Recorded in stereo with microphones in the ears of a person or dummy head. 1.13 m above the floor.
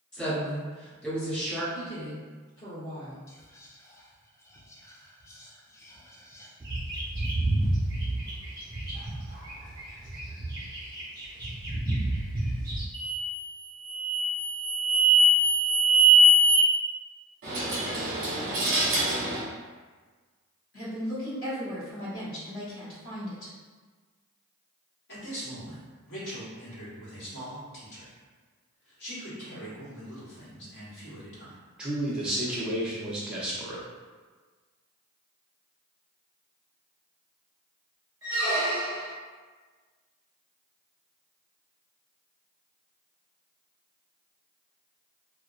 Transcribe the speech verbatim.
Suddenly, there was a sharp beginning for a while. I have been looking everywhere for my bench, and I can't find it. At this moment, Rachel entered with a small tea tray. She could carry only little things and few at a time. Truly, the situation was desperate.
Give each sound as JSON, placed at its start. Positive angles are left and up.
{"t": 0.1, "sound": "a woman speaking", "side_deg": 5, "distance_m": 1.6}
{"t": 1.7, "sound": "a woman speaking", "side_deg": 20, "distance_m": 0.8}
{"t": 3.3, "sound": "whispering", "side_deg": 20, "distance_m": 0.6}
{"t": 6.6, "sound": "a bird", "side_deg": -25, "distance_m": 1.1}
{"t": 12.9, "sound": "an explosion", "side_deg": 35, "distance_m": 1.6}
{"t": 17.4, "sound": "a dropped coin", "side_deg": -45, "distance_m": 0.9}
{"t": 20.7, "sound": "a woman speaking", "side_deg": 50, "distance_m": 1.7}
{"t": 25.1, "sound": "a man speaking", "side_deg": 60, "distance_m": 1.5}
{"t": 31.8, "sound": "a man speaking", "side_deg": -10, "distance_m": 0.7}
{"t": 38.2, "sound": "a squeak", "side_deg": -15, "distance_m": 0.8}